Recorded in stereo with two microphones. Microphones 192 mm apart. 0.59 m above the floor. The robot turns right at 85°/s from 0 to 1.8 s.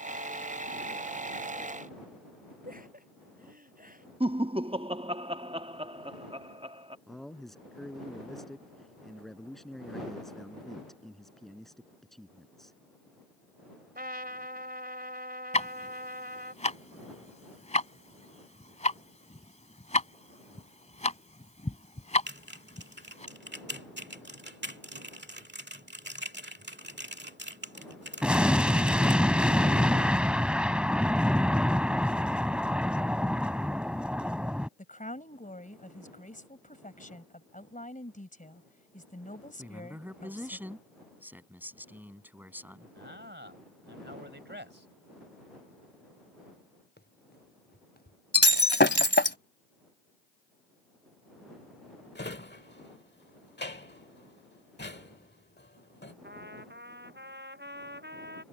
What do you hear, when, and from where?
2.6 s laughter: 50° right (ahead or behind)
4.2 s laughter: 30° right (ahead or behind)
7.1 s a man speaking: centre (ahead or behind)
13.9 s a trumpet: 55° right (ahead or behind)
15.5 s ticking: 40° left (ahead or behind)
22.3 s typing on a keyboard: 75° right (ahead or behind)
28.2 s an explosion: 5° right (ahead or behind)
34.8 s a woman speaking: 45° left (ahead or behind)
39.6 s a man speaking: 10° right (ahead or behind)
43.0 s a man speaking: 75° right (ahead or behind)
47.0 s running footsteps: 60° left (ahead or behind); by 48.2 s 55° left (ahead or behind)
48.3 s breaking glass: 75° left (ahead or behind)
52.1 s a drawer: 70° left (ahead or behind)
56.2 s a trumpet: 70° right (ahead or behind)